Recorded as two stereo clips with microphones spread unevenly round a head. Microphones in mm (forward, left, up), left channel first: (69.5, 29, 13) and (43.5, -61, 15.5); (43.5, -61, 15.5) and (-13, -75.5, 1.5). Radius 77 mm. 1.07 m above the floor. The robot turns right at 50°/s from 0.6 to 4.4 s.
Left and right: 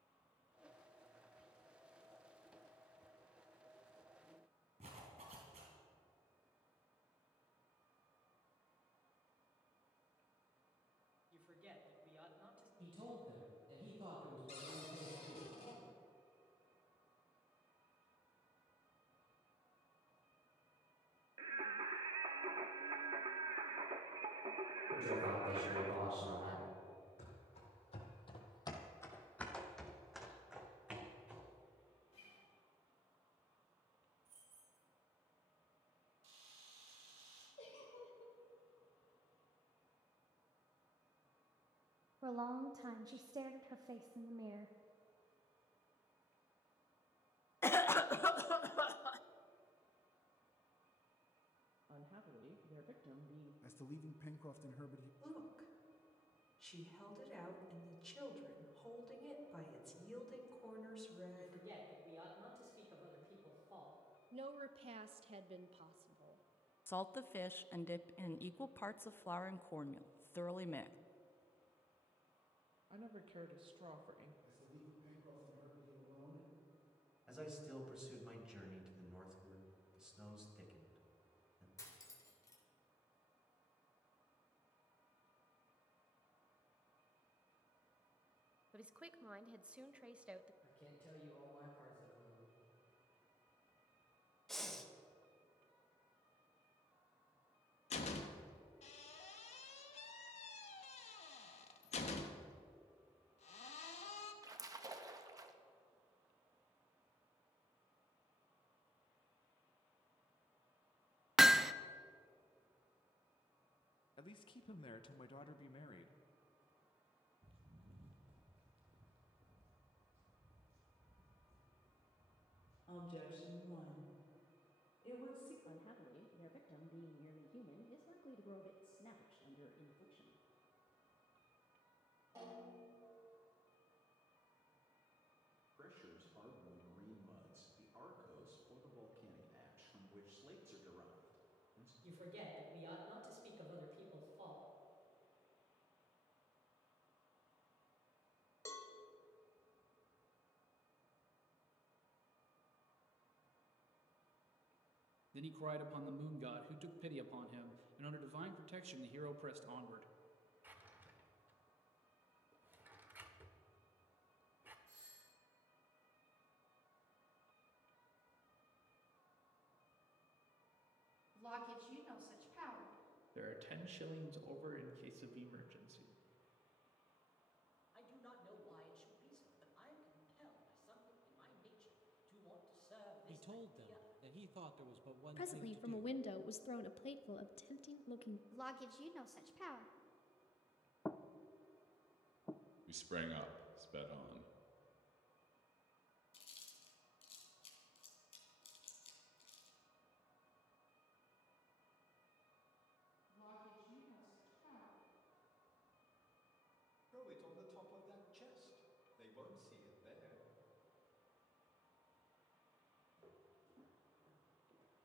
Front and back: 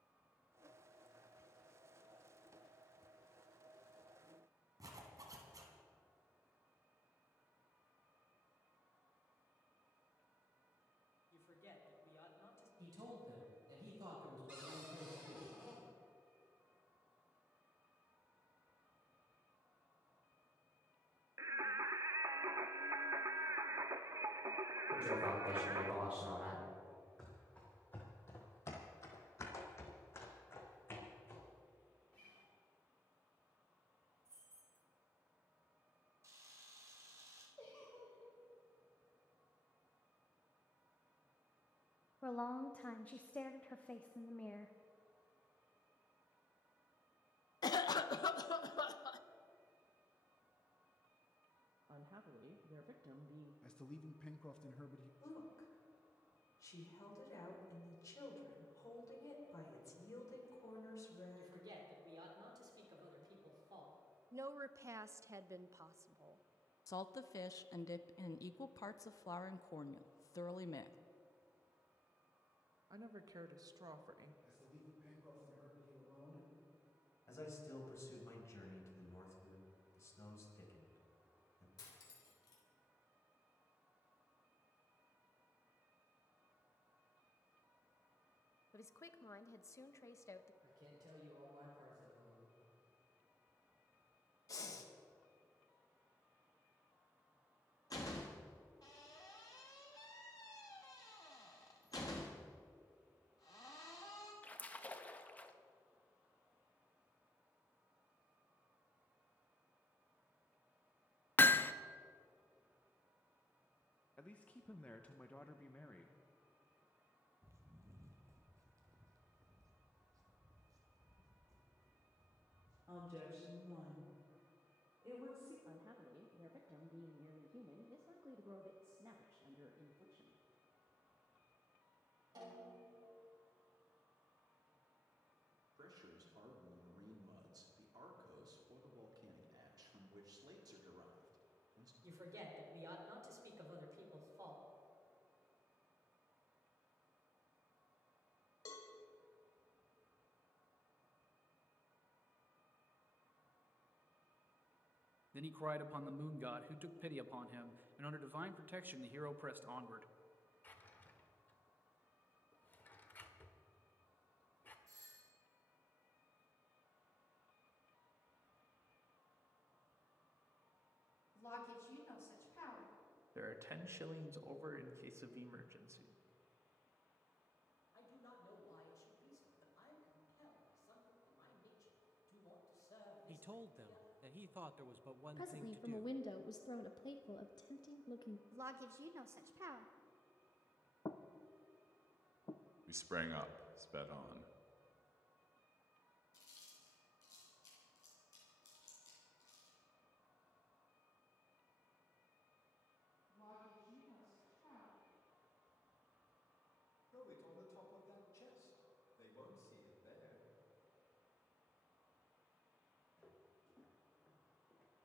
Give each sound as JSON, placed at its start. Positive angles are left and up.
{"t": 4.8, "sound": "a zipper", "azimuth_deg": -145, "distance_m": 2.5}
{"t": 11.3, "sound": "a woman speaking", "azimuth_deg": -30, "distance_m": 3.5}
{"t": 12.8, "sound": "a man speaking", "azimuth_deg": -165, "distance_m": 5.0}
{"t": 14.5, "sound": "a cupboard door", "azimuth_deg": 115, "distance_m": 2.5}
{"t": 21.4, "sound": "singing", "azimuth_deg": -140, "distance_m": 0.7}
{"t": 24.9, "sound": "a man speaking", "azimuth_deg": -100, "distance_m": 4.0}
{"t": 27.2, "sound": "running footsteps", "azimuth_deg": 95, "distance_m": 3.0}
{"t": 32.1, "sound": "a guitar", "azimuth_deg": 95, "distance_m": 3.5}
{"t": 34.2, "sound": "keys jangling", "azimuth_deg": -135, "distance_m": 5.5}
{"t": 36.2, "sound": "a camera shutter", "azimuth_deg": -130, "distance_m": 3.0}
{"t": 37.6, "sound": "a giggle", "azimuth_deg": 85, "distance_m": 3.0}
{"t": 42.2, "sound": "a woman speaking", "azimuth_deg": -60, "distance_m": 0.7}
{"t": 47.6, "sound": "a cough", "azimuth_deg": 10, "distance_m": 0.6}
{"t": 51.9, "sound": "a woman speaking", "azimuth_deg": -165, "distance_m": 0.8}
{"t": 53.6, "sound": "a man speaking", "azimuth_deg": 100, "distance_m": 0.6}
{"t": 55.2, "sound": "a woman speaking", "azimuth_deg": -15, "distance_m": 4.5}
{"t": 61.4, "sound": "a woman speaking", "azimuth_deg": 180, "distance_m": 2.5}
{"t": 64.3, "sound": "a woman speaking", "azimuth_deg": -140, "distance_m": 0.6}
{"t": 66.9, "sound": "a woman speaking", "azimuth_deg": 15, "distance_m": 0.5}
{"t": 72.9, "sound": "a woman speaking", "azimuth_deg": -160, "distance_m": 0.9}
{"t": 74.4, "sound": "a man speaking", "azimuth_deg": -90, "distance_m": 5.0}
{"t": 77.3, "sound": "a man speaking", "azimuth_deg": -25, "distance_m": 5.0}
{"t": 81.8, "sound": "cutlery clinking", "azimuth_deg": 20, "distance_m": 2.5}
{"t": 88.7, "sound": "a woman speaking", "azimuth_deg": -30, "distance_m": 1.0}
{"t": 90.6, "sound": "a man speaking", "azimuth_deg": 155, "distance_m": 3.5}
{"t": 94.5, "sound": "breathing", "azimuth_deg": -10, "distance_m": 1.6}
{"t": 97.9, "sound": "a door slam", "azimuth_deg": 80, "distance_m": 1.1}
{"t": 104.4, "sound": "a splash", "azimuth_deg": -55, "distance_m": 1.2}
{"t": 111.4, "sound": "hammering", "azimuth_deg": -20, "distance_m": 0.6}
{"t": 114.2, "sound": "a man speaking", "azimuth_deg": 95, "distance_m": 0.8}
{"t": 117.4, "sound": "footsteps", "azimuth_deg": -125, "distance_m": 2.0}
{"t": 122.9, "sound": "a woman speaking", "azimuth_deg": 130, "distance_m": 3.5}
{"t": 125.7, "sound": "a woman speaking", "azimuth_deg": 130, "distance_m": 0.8}
{"t": 132.3, "sound": "a snare drum", "azimuth_deg": 180, "distance_m": 6.5}
{"t": 135.8, "sound": "a man speaking", "azimuth_deg": 180, "distance_m": 2.0}
{"t": 142.0, "sound": "a woman speaking", "azimuth_deg": -135, "distance_m": 3.5}
{"t": 148.7, "sound": "a cowbell", "azimuth_deg": 15, "distance_m": 2.0}
{"t": 155.3, "sound": "a man speaking", "azimuth_deg": -110, "distance_m": 0.9}
{"t": 160.6, "sound": "a drawer", "azimuth_deg": -40, "distance_m": 1.4}
{"t": 164.9, "sound": "a doorbell", "azimuth_deg": 180, "distance_m": 6.5}
{"t": 171.3, "sound": "a woman speaking", "azimuth_deg": -30, "distance_m": 7.0}
{"t": 173.3, "sound": "a man speaking", "azimuth_deg": -125, "distance_m": 1.3}
{"t": 177.9, "sound": "a man speaking", "azimuth_deg": -5, "distance_m": 4.5}
{"t": 183.3, "sound": "a man speaking", "azimuth_deg": -120, "distance_m": 0.8}
{"t": 185.4, "sound": "a woman speaking", "azimuth_deg": 65, "distance_m": 0.7}
{"t": 188.5, "sound": "a woman speaking", "azimuth_deg": 165, "distance_m": 0.7}
{"t": 191.1, "sound": "knocking", "azimuth_deg": 0, "distance_m": 0.6}
{"t": 192.9, "sound": "a man speaking", "azimuth_deg": -125, "distance_m": 1.0}
{"t": 196.3, "sound": "chewing", "azimuth_deg": 60, "distance_m": 2.5}
{"t": 203.3, "sound": "a woman speaking", "azimuth_deg": 80, "distance_m": 7.0}
{"t": 207.1, "sound": "a man speaking", "azimuth_deg": -20, "distance_m": 7.5}
{"t": 213.2, "sound": "footsteps", "azimuth_deg": -65, "distance_m": 6.0}